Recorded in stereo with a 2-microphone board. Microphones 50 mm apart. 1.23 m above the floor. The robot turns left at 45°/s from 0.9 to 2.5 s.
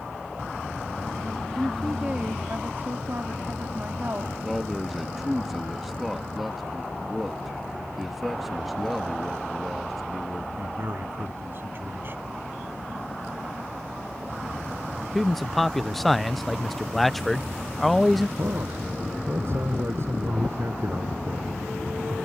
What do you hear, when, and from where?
1.5 s a woman speaking: straight ahead; by 4.3 s 45° right
4.4 s a man speaking: 5° right (ahead or behind)
10.6 s a man speaking: 50° right (ahead or behind)
15.2 s a man speaking: 5° left (ahead or behind)
18.4 s a man speaking: 55° right (ahead or behind)